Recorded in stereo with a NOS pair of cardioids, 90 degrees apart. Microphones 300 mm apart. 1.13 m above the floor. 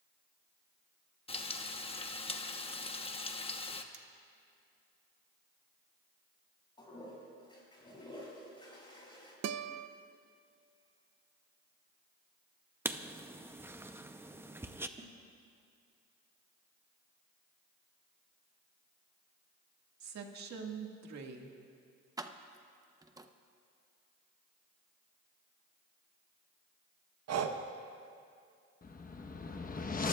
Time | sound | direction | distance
1.3 | frying | 20° left | 1.1 m
3.9 | cutlery clinking | 50° right | 1.2 m
6.8 | a toilet flushing | 15° left | 6.5 m
9.4 | a guitar | 65° right | 0.7 m
12.8 | writing | 5° right | 0.7 m
15.0 | a snare drum | 20° right | 2.5 m
20.0 | a woman speaking | 65° right | 2.0 m
22.2 | keys jangling | 10° right | 0.8 m
27.3 | breathing | 55° right | 1.1 m
28.8 | a whoosh | 30° left | 1.1 m